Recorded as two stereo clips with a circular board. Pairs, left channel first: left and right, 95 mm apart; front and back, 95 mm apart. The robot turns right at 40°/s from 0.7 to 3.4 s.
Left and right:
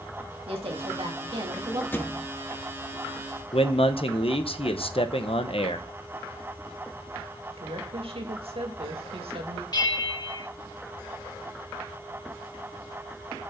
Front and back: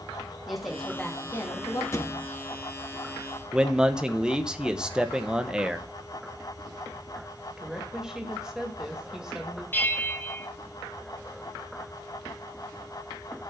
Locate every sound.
0.5 s a woman speaking: 90° right, 2 m; by 1.8 s 45° right, 2 m
1.9 s a thud: 35° left, 0.9 m; by 2.3 s 50° left, 0.9 m
3.5 s a man speaking: 100° left, 0.9 m
7.6 s a woman speaking: 95° right, 2 m
9.7 s a bell: 65° left, 1.3 m